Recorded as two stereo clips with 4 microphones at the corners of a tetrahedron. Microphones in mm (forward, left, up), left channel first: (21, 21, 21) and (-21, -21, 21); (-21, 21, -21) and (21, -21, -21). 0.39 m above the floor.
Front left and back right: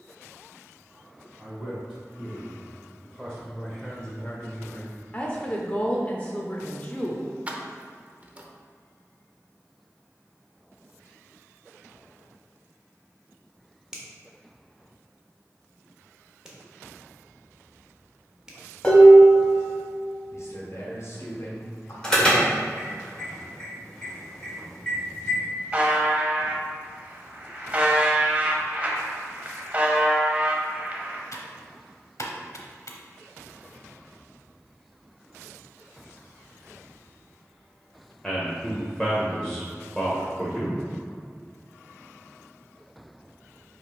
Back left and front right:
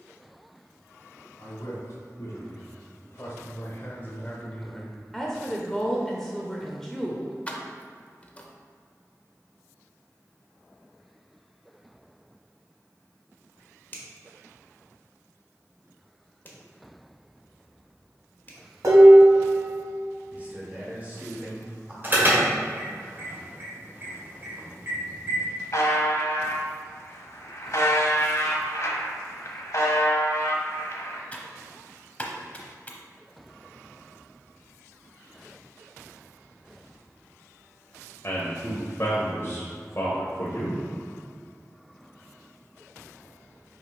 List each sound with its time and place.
1.4 s a man speaking: 140° left, 2 m; by 5.0 s 40° left, 0.8 m
5.1 s a woman speaking: 60° left, 0.8 m
7.5 s keys jangling: 175° right, 0.7 m
13.9 s a finger snap: 155° left, 1.3 m
18.8 s dishes clattering: 25° right, 1.8 m
20.3 s a man speaking: 20° left, 1.7 m
22.0 s an alarm: 25° right, 2 m
25.7 s a buzzer: 160° left, 1.0 m
31.3 s typing on a keyboard: 70° left, 0.8 m
38.2 s a man speaking: 115° left, 1.1 m